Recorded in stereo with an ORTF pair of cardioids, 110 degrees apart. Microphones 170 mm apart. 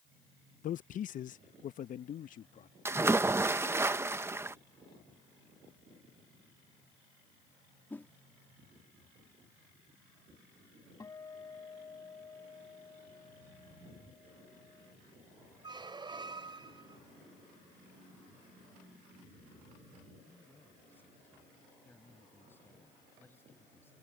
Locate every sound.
0.6 s a man speaking: 50° left
2.9 s a splash: 15° right
7.9 s a whoosh: 10° left
11.0 s a guitar: 20° left
15.6 s a squeak: 25° right
20.2 s a man speaking: 10° left